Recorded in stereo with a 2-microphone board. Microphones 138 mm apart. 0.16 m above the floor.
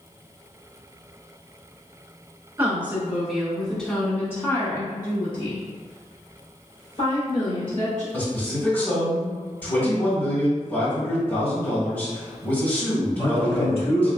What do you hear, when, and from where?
2.6 s a woman speaking: 15° right (ahead or behind), 1.4 m; by 8.0 s 60° left (ahead or behind), 2.5 m
8.1 s a man speaking: 15° left (ahead or behind), 1.7 m
13.2 s a man speaking: 50° left (ahead or behind), 1.7 m